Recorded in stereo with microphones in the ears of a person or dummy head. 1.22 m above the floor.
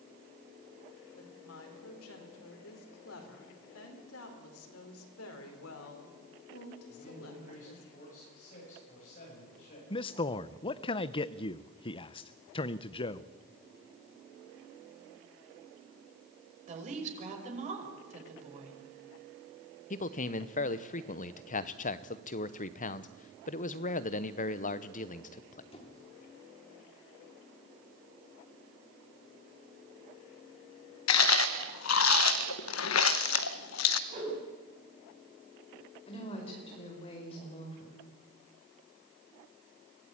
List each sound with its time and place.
1.2 s a woman speaking: 85° left, 4.5 m
6.9 s a man speaking: 40° left (ahead or behind), 9 m
9.9 s a man speaking: 25° left (ahead or behind), 0.6 m
16.7 s a woman speaking: 50° right (ahead or behind), 5.5 m
19.9 s a man speaking: 40° left (ahead or behind), 0.8 m
25.7 s a squeak: 30° left (ahead or behind), 2 m
31.1 s chewing: 70° left (ahead or behind), 1.0 m
34.1 s a whoosh: 45° right (ahead or behind), 7.5 m
36.1 s a woman speaking: 30° left (ahead or behind), 5.5 m